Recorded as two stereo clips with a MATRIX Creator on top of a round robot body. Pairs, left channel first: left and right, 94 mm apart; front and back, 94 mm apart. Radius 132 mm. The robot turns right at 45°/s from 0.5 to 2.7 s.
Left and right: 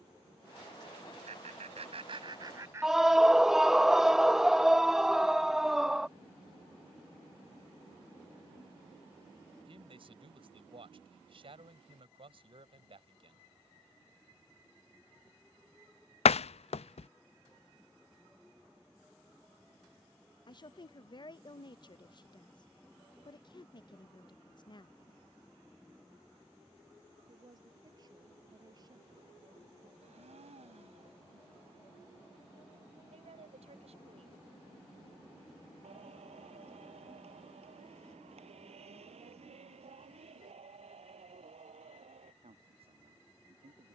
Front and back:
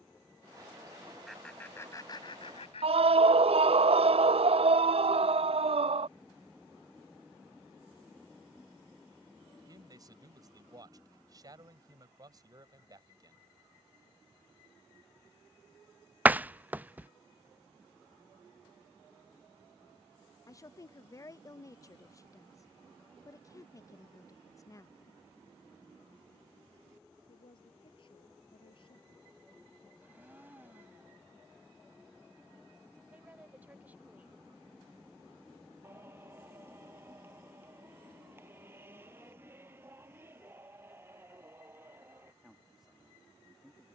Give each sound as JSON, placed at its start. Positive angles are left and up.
{"t": 1.3, "sound": "laughter", "azimuth_deg": -90}
{"t": 2.8, "sound": "a scream", "azimuth_deg": -175}
{"t": 9.7, "sound": "a man speaking", "azimuth_deg": -125}
{"t": 16.2, "sound": "a door slam", "azimuth_deg": 105}
{"t": 20.5, "sound": "a woman speaking", "azimuth_deg": 50}
{"t": 27.3, "sound": "a woman speaking", "azimuth_deg": -40}
{"t": 30.0, "sound": "a blender", "azimuth_deg": -105}
{"t": 33.1, "sound": "a woman speaking", "azimuth_deg": -105}
{"t": 35.8, "sound": "singing", "azimuth_deg": -110}
{"t": 42.4, "sound": "a man speaking", "azimuth_deg": -95}